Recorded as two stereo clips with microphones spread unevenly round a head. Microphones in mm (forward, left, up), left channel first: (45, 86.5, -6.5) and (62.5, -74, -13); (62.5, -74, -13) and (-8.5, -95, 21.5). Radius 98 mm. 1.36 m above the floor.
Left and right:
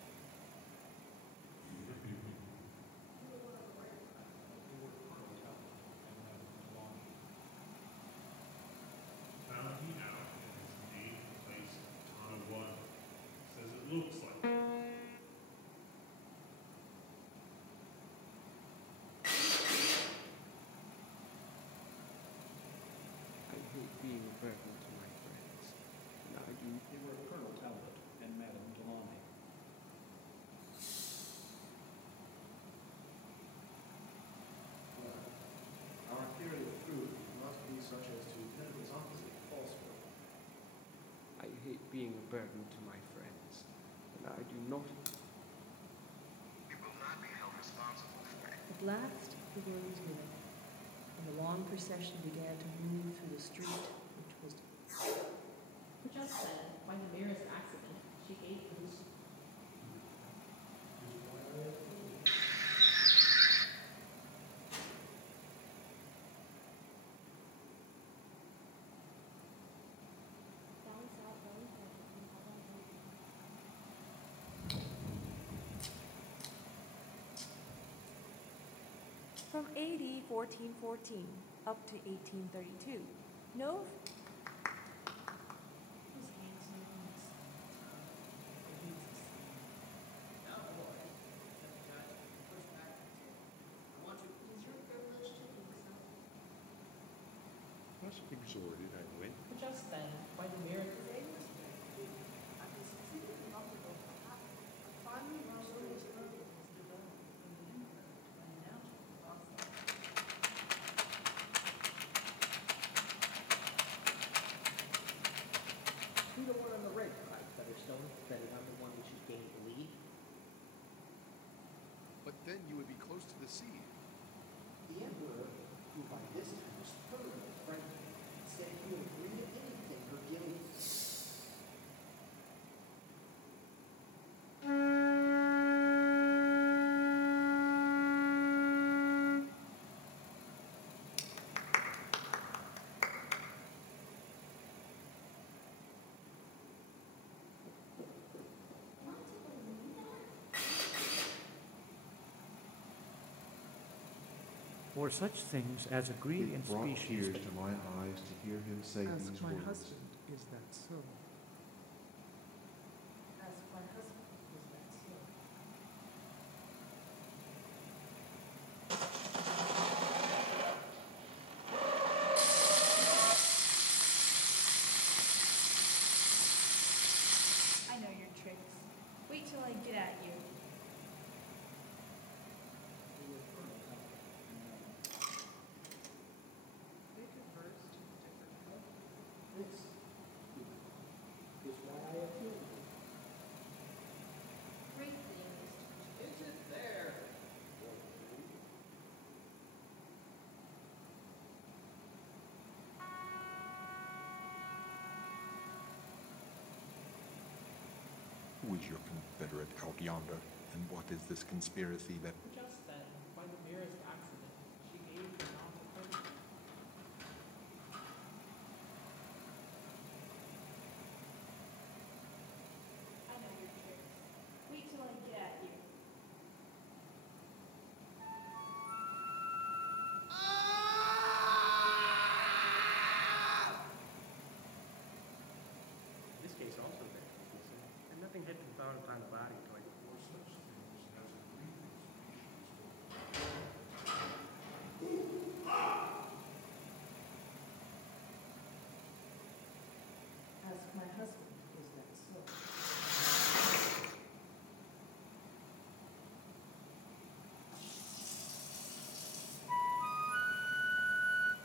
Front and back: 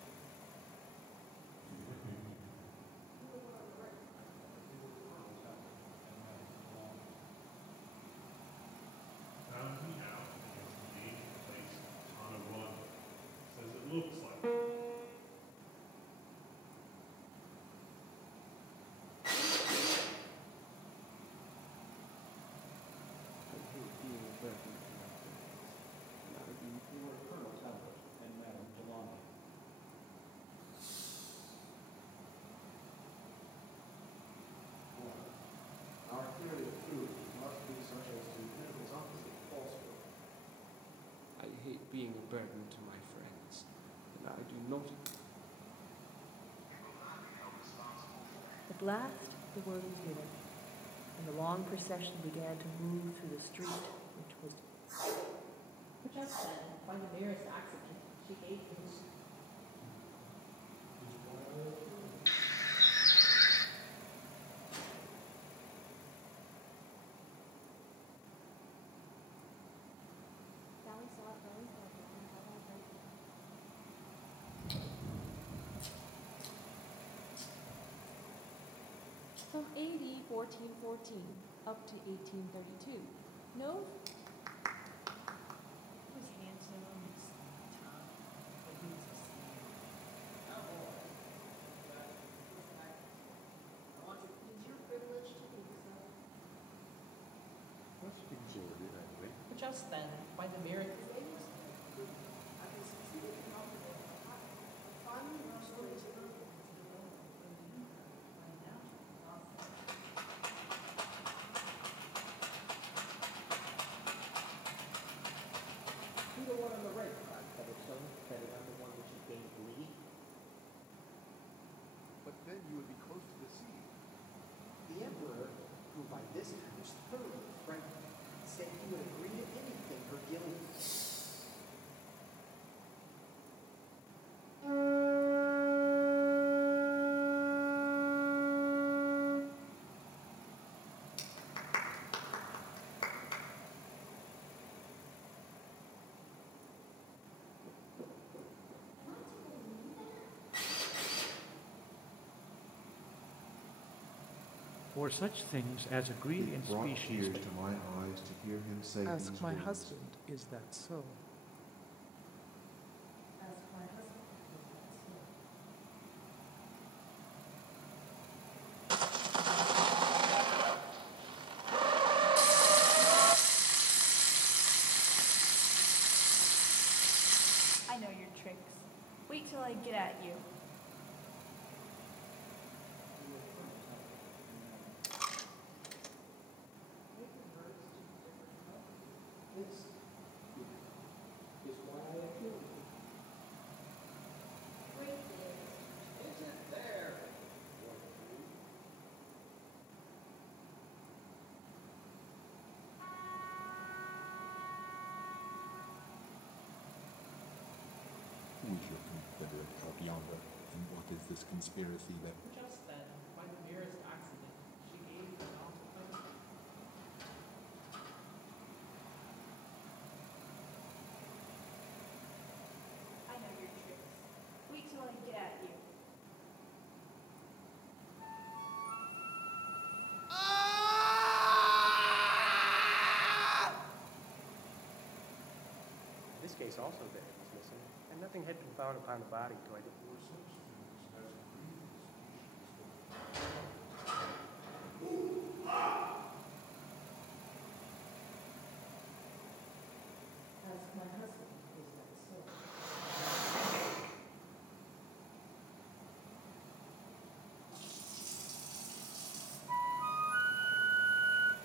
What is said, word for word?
Looks like. Colonel Talbot and Madame Delany. Our theory of truth must be such as to pin its opposite falsehood. I hate being a burden to my friends, and I do not. You will not be held responsible. At last, the word was given, and the long procession began to move through the street, which was. Just then, by the merest accident, she gave loose. Sally saw it very close and held on tightly. From A D fourteen fourteen up to eighteen thirty-two, no. Exhorted anyway. Just then, by the merit of famous, I can succeed in multiple. Finally, our story is developed from the impact by announcing the process. You don't want on the right track, Featherstone, better than the one which you gained the lead. But then you would be close to the sea. The Emperor, who by this time was thoroughly frightened, said he would agree to anything for Gillian. For such things as agree in species. Tears to my eyes to hear him say Ask these my words. Husband, is that so? Ask my husband, is that so? I know your tricks. Wait till I get at you. This is why I appeal to you. Great news. Is it there? Who is your confederate out yonder, and what is this conspiracy that... Just then, by the merest accident, she gave the nod to her. Wait till I get at you. Ah! This case also there was missing, and nothing had been found upon the body until I did four such things as agreed. Ask my husband, is that so?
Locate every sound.
1.6 s laughter: 60° left, 4 m; by 2.9 s 85° left, 3 m
3.2 s a man speaking: 90° left, 4.5 m
4.7 s a man speaking: 45° left, 6.5 m
9.5 s a man speaking: 80° left, 4 m
14.4 s a piano: 85° left, 0.8 m
19.2 s a drill: 65° left, 6 m
23.5 s a man speaking: 80° left, 0.6 m
26.9 s a man speaking: 65° left, 2 m
30.6 s laughter: 90° left, 7 m
35.0 s a man speaking: 75° left, 3.5 m
41.4 s a man speaking: 175° right, 0.8 m
45.1 s a crack: 150° left, 0.9 m
46.7 s a man speaking: 85° left, 0.7 m
48.7 s a woman speaking: 55° right, 1.2 m
53.6 s tape being pulled: 150° left, 3 m
56.0 s a woman speaking: 140° left, 1.5 m
58.7 s a man speaking: 160° left, 4 m
62.3 s a bird: 35° right, 0.7 m
64.7 s a whoosh: 45° left, 5.5 m
70.8 s a woman speaking: 25° right, 0.9 m
74.5 s chewing: 10° left, 3 m
79.5 s a woman speaking: 20° left, 0.9 m
84.1 s a clap: 170° left, 0.8 m
86.1 s a woman speaking: 90° right, 2.0 m
90.4 s a man speaking: 80° left, 3 m
94.4 s a woman speaking: 100° left, 5.5 m
98.0 s a man speaking: 60° left, 1.1 m
99.5 s a woman speaking: 155° right, 1.9 m
101.0 s a woman speaking: straight ahead, 4 m
105.4 s a woman speaking: 35° left, 7 m
109.6 s a rattle: 85° left, 1.0 m
116.4 s a man speaking: 80° left, 1.1 m
122.2 s a man speaking: 80° left, 0.5 m
124.9 s a man speaking: 20° right, 4 m
130.6 s laughter: 15° right, 4.5 m
134.6 s a flute: 125° left, 0.6 m
141.2 s a clap: 45° left, 1.4 m
147.7 s footsteps: 150° left, 3.5 m; by 148.9 s 135° left, 4 m
149.0 s a woman speaking: 25° left, 8.5 m
150.5 s a drill: 15° left, 4 m
154.9 s a man speaking: 15° right, 0.6 m
156.4 s a man speaking: 175° right, 0.7 m
159.1 s a woman speaking: 75° right, 0.5 m
163.4 s a woman speaking: 30° left, 6 m
168.9 s sawing: 140° right, 0.5 m
172.4 s frying: 165° right, 1.5 m
177.9 s a woman speaking: 50° right, 1.5 m
183.2 s a man speaking: 175° right, 1.8 m
185.0 s a dropped coin: 90° right, 0.9 m
187.2 s a woman speaking: 75° left, 1.9 m
189.5 s a man speaking: 5° right, 2 m
194.8 s a woman speaking: 65° left, 4.5 m
196.2 s a man speaking: 140° left, 2.5 m
203.0 s a trumpet: 20° left, 2.5 m
208.6 s a man speaking: 10° left, 0.8 m
212.4 s a woman speaking: 165° left, 2 m
215.2 s a sliding door: 90° left, 0.8 m
217.0 s a sliding door: 5° right, 5 m
223.3 s a woman speaking: 30° right, 2.5 m
228.2 s a flute: 15° right, 2.5 m
230.3 s a scream: 75° right, 1.7 m
236.3 s a man speaking: 120° right, 1.0 m
240.0 s a man speaking: 70° left, 7 m
243.1 s a sliding door: 55° left, 6 m
245.0 s a shout: 150° left, 4 m
250.6 s a woman speaking: 55° left, 1.8 m
252.5 s a whoosh: 110° left, 0.8 m
257.7 s a running tap: 170° left, 2.5 m
259.7 s a flute: 175° right, 0.6 m